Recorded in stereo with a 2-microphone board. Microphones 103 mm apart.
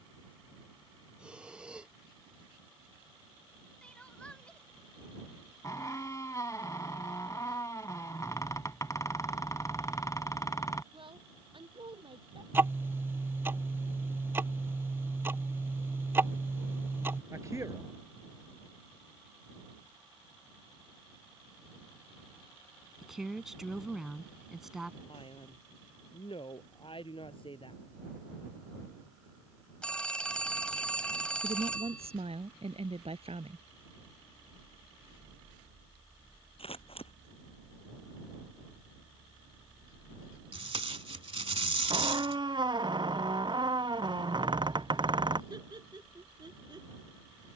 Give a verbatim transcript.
Akira. The carriage drove around and stopped. I am. No, I do not say that. He did not once smile and ended by frowning.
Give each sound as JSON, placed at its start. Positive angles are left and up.
{"t": 1.2, "sound": "breathing", "side_deg": -10}
{"t": 3.8, "sound": "crying", "side_deg": 10}
{"t": 5.6, "sound": "a squeak", "side_deg": 30}
{"t": 10.9, "sound": "a woman speaking", "side_deg": -55}
{"t": 12.5, "sound": "ticking", "side_deg": -20}
{"t": 17.3, "sound": "a man speaking", "side_deg": -30}
{"t": 23.0, "sound": "a woman speaking", "side_deg": -5}
{"t": 25.1, "sound": "a man speaking", "side_deg": 55}
{"t": 29.8, "sound": "a phone ringing", "side_deg": 10}
{"t": 31.4, "sound": "a woman speaking", "side_deg": -75}
{"t": 36.6, "sound": "scissors", "side_deg": 65}
{"t": 40.5, "sound": "tape being pulled", "side_deg": -65}
{"t": 41.9, "sound": "a squeak", "side_deg": -45}
{"t": 45.5, "sound": "laughter", "side_deg": -40}